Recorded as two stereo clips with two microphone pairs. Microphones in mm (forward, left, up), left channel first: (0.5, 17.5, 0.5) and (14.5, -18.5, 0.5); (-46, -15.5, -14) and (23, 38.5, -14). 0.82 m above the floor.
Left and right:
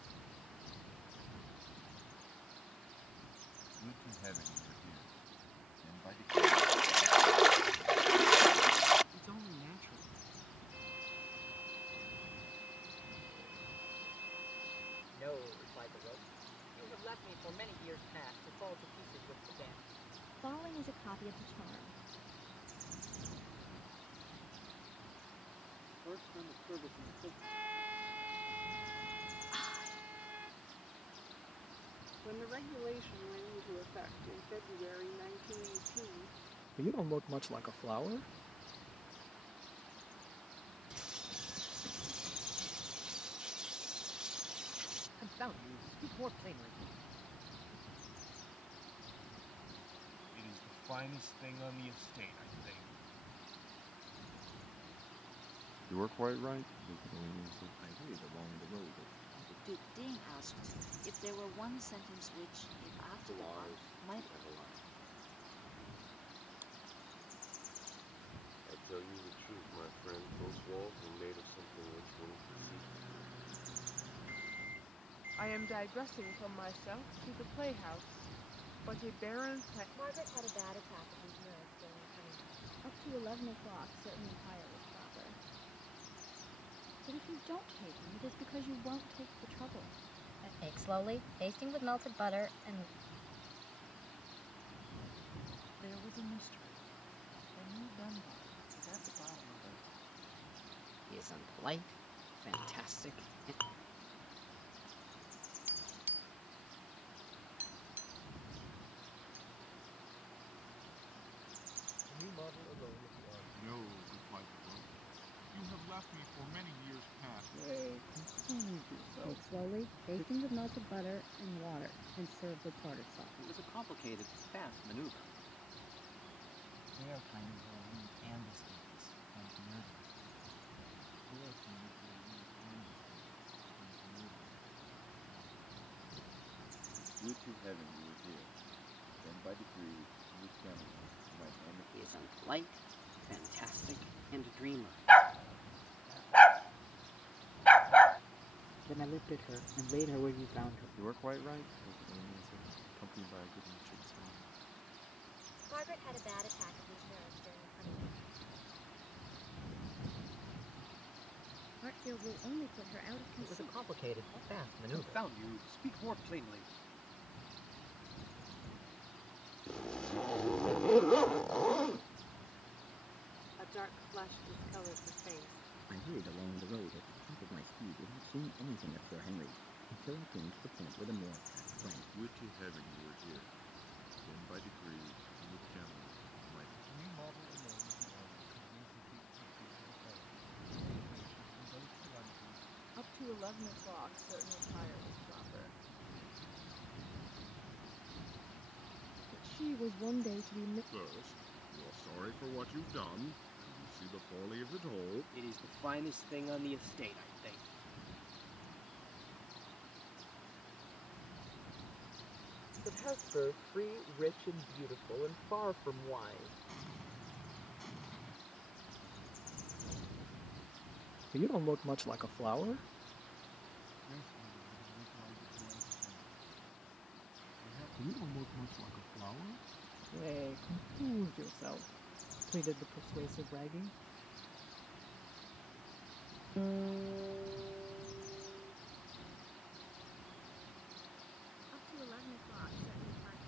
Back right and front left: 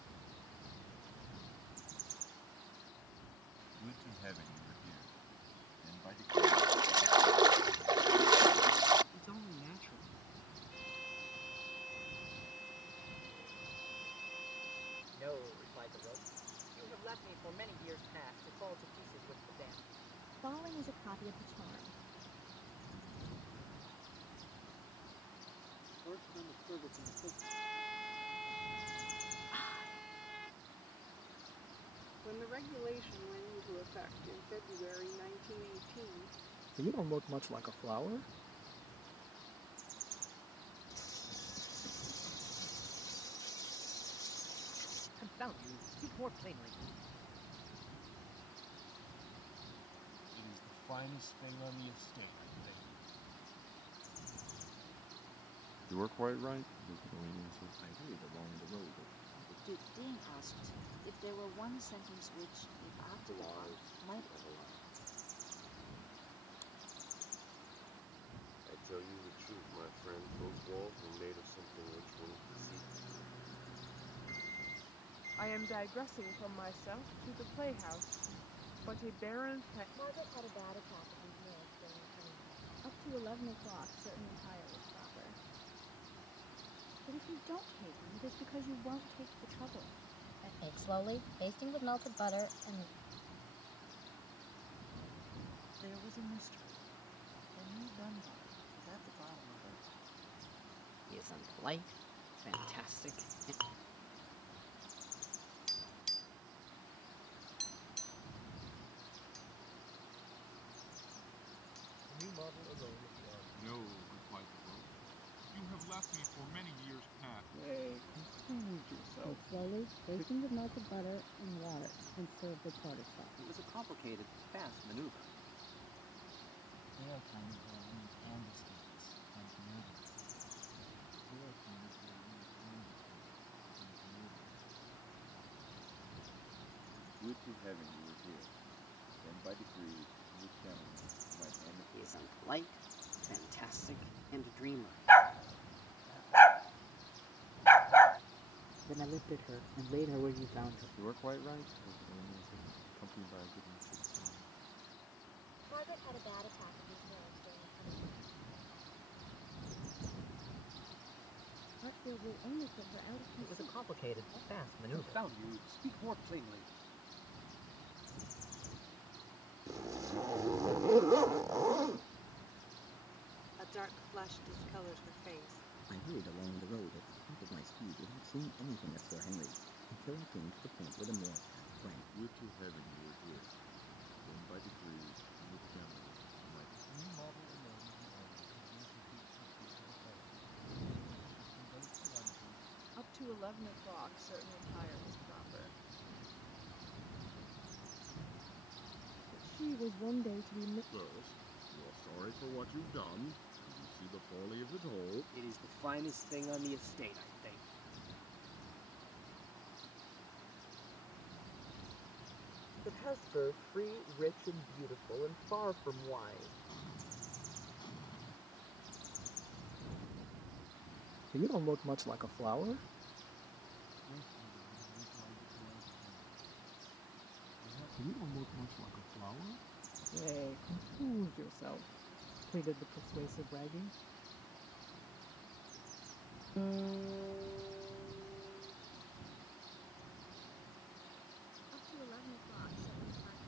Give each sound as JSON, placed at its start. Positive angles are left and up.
{"t": 3.8, "sound": "a man speaking", "azimuth_deg": 125}
{"t": 6.3, "sound": "a splash", "azimuth_deg": 15}
{"t": 9.1, "sound": "a man speaking", "azimuth_deg": -70}
{"t": 10.7, "sound": "a violin", "azimuth_deg": -50}
{"t": 15.1, "sound": "a man speaking", "azimuth_deg": 100}
{"t": 20.4, "sound": "a woman speaking", "azimuth_deg": 80}
{"t": 25.9, "sound": "a man speaking", "azimuth_deg": -105}
{"t": 27.4, "sound": "a violin", "azimuth_deg": -45}
{"t": 29.5, "sound": "whispering", "azimuth_deg": 180}
{"t": 32.2, "sound": "a woman speaking", "azimuth_deg": -35}
{"t": 36.8, "sound": "a man speaking", "azimuth_deg": 40}
{"t": 40.9, "sound": "a bird", "azimuth_deg": -125}
{"t": 45.2, "sound": "a man speaking", "azimuth_deg": -60}
{"t": 50.3, "sound": "a man speaking", "azimuth_deg": -125}
{"t": 55.9, "sound": "a man speaking", "azimuth_deg": -35}
{"t": 57.8, "sound": "a man speaking", "azimuth_deg": -120}
{"t": 59.6, "sound": "a woman speaking", "azimuth_deg": -175}
{"t": 63.3, "sound": "a man speaking", "azimuth_deg": -145}
{"t": 66.6, "sound": "chewing", "azimuth_deg": -80}
{"t": 68.7, "sound": "a man speaking", "azimuth_deg": 100}
{"t": 72.5, "sound": "a microwave", "azimuth_deg": -95}
{"t": 75.4, "sound": "a woman speaking", "azimuth_deg": 160}
{"t": 80.0, "sound": "a woman speaking", "azimuth_deg": -135}
{"t": 82.8, "sound": "a woman speaking", "azimuth_deg": -30}
{"t": 87.1, "sound": "a woman speaking", "azimuth_deg": -15}
{"t": 90.6, "sound": "a woman speaking", "azimuth_deg": -125}
{"t": 95.8, "sound": "a woman speaking", "azimuth_deg": 95}
{"t": 101.1, "sound": "a man speaking", "azimuth_deg": -20}
{"t": 102.5, "sound": "a clink", "azimuth_deg": 100}
{"t": 105.7, "sound": "tapping", "azimuth_deg": -55}
{"t": 112.1, "sound": "a man speaking", "azimuth_deg": 125}
{"t": 113.5, "sound": "a man speaking", "azimuth_deg": -65}
{"t": 117.5, "sound": "a woman speaking", "azimuth_deg": -60}
{"t": 119.2, "sound": "a woman speaking", "azimuth_deg": -155}
{"t": 123.4, "sound": "a man speaking", "azimuth_deg": 85}
{"t": 127.0, "sound": "a man speaking", "azimuth_deg": -130}
{"t": 131.3, "sound": "a man speaking", "azimuth_deg": -145}
{"t": 137.2, "sound": "a man speaking", "azimuth_deg": -25}
{"t": 141.9, "sound": "a man speaking", "azimuth_deg": -90}
{"t": 145.1, "sound": "a dog barking", "azimuth_deg": 160}
{"t": 148.9, "sound": "a man speaking", "azimuth_deg": 80}
{"t": 151.0, "sound": "a man speaking", "azimuth_deg": -165}
{"t": 155.7, "sound": "a woman speaking", "azimuth_deg": -145}
{"t": 161.8, "sound": "a woman speaking", "azimuth_deg": -155}
{"t": 163.4, "sound": "a man speaking", "azimuth_deg": -80}
{"t": 164.9, "sound": "a man speaking", "azimuth_deg": 50}
{"t": 169.7, "sound": "a zipper", "azimuth_deg": 60}
{"t": 173.6, "sound": "a woman speaking", "azimuth_deg": 135}
{"t": 175.9, "sound": "a man speaking", "azimuth_deg": -95}
{"t": 182.1, "sound": "a man speaking", "azimuth_deg": -145}
{"t": 186.9, "sound": "a man speaking", "azimuth_deg": -115}
{"t": 193.0, "sound": "a woman speaking", "azimuth_deg": -50}
{"t": 199.3, "sound": "a woman speaking", "azimuth_deg": -175}
{"t": 200.9, "sound": "a man speaking", "azimuth_deg": -160}
{"t": 205.3, "sound": "a man speaking", "azimuth_deg": -15}
{"t": 212.8, "sound": "a woman speaking", "azimuth_deg": 165}
{"t": 216.7, "sound": "an explosion", "azimuth_deg": -165}
{"t": 221.3, "sound": "a man speaking", "azimuth_deg": 45}
{"t": 224.1, "sound": "a man speaking", "azimuth_deg": -130}
{"t": 228.0, "sound": "a man speaking", "azimuth_deg": 150}
{"t": 230.1, "sound": "a woman speaking", "azimuth_deg": -110}
{"t": 236.6, "sound": "a guitar", "azimuth_deg": -75}
{"t": 241.7, "sound": "a woman speaking", "azimuth_deg": -110}